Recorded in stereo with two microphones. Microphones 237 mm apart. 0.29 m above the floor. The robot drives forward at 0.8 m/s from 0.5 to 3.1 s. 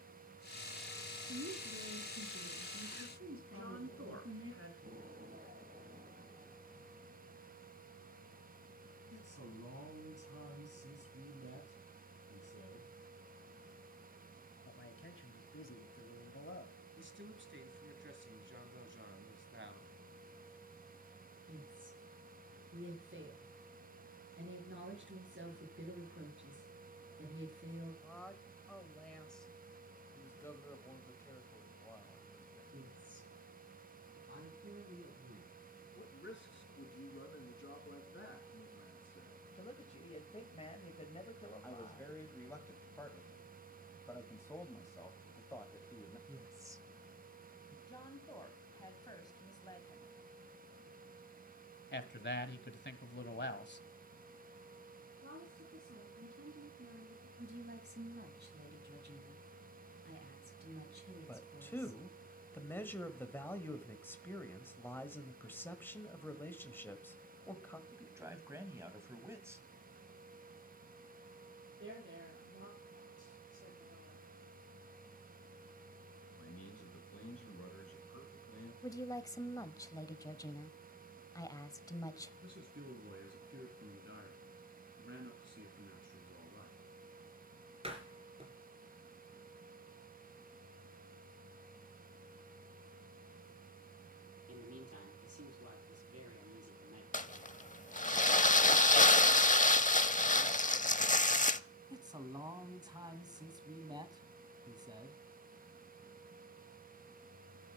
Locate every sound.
1.3 s a woman speaking: 80° right, 4 m; by 4.5 s 65° right (ahead or behind), 4.5 m
3.5 s a woman speaking: 70° right (ahead or behind), 3.5 m
4.8 s an explosion: 40° right (ahead or behind), 8 m
9.1 s a man speaking: 80° right, 7 m
14.7 s a man speaking: 55° left (ahead or behind), 1.5 m
17.0 s a man speaking: 50° right (ahead or behind), 1.8 m
21.5 s a woman speaking: 55° right (ahead or behind), 5.5 m
28.0 s a woman speaking: 5° left (ahead or behind), 1.3 m
30.1 s a man speaking: 10° left (ahead or behind), 1.6 m
32.7 s a woman speaking: 60° right (ahead or behind), 3.5 m
34.3 s a man speaking: 55° right (ahead or behind), 10 m
35.9 s a man speaking: 55° left (ahead or behind), 3.5 m
39.5 s a man speaking: 25° left (ahead or behind), 1.5 m
41.6 s a man speaking: 10° left (ahead or behind), 1.3 m
46.3 s a woman speaking: 15° right (ahead or behind), 0.9 m
47.9 s a woman speaking: 15° left (ahead or behind), 2 m
51.9 s a man speaking: 45° left (ahead or behind), 1.3 m
55.2 s a woman speaking: 60° right (ahead or behind), 2.5 m
57.4 s a woman speaking: 45° right (ahead or behind), 2 m
61.3 s a man speaking: 10° left (ahead or behind), 1.3 m
67.9 s a man speaking: 10° right (ahead or behind), 1.8 m
71.8 s a woman speaking: 55° right (ahead or behind), 8 m
76.4 s a man speaking: 70° left (ahead or behind), 4 m
78.8 s a woman speaking: 15° left (ahead or behind), 1.1 m
82.4 s a man speaking: 55° right (ahead or behind), 2.5 m
87.8 s a door slam: 25° right (ahead or behind), 3 m
94.5 s a man speaking: 75° right (ahead or behind), 9 m
97.1 s crumpling: 35° left (ahead or behind), 0.6 m
101.9 s a man speaking: 15° right (ahead or behind), 2.0 m